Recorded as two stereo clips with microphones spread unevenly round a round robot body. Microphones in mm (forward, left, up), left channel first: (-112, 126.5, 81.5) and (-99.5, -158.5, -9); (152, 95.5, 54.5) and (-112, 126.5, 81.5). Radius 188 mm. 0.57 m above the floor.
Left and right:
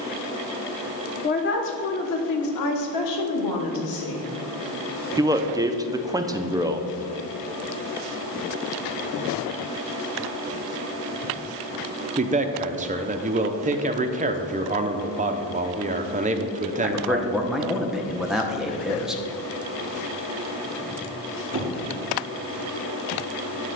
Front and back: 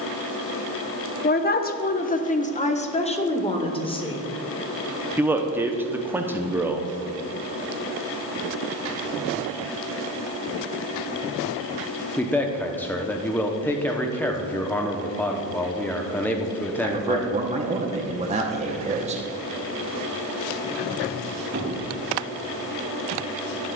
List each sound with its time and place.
1.2 s a woman speaking: 20° left, 0.9 m; by 4.3 s 65° left, 2 m
5.2 s a man speaking: 100° right, 0.7 m
12.2 s a man speaking: 80° right, 0.8 m
16.8 s a man speaking: 135° right, 0.9 m
21.5 s a squeak: 125° right, 3.5 m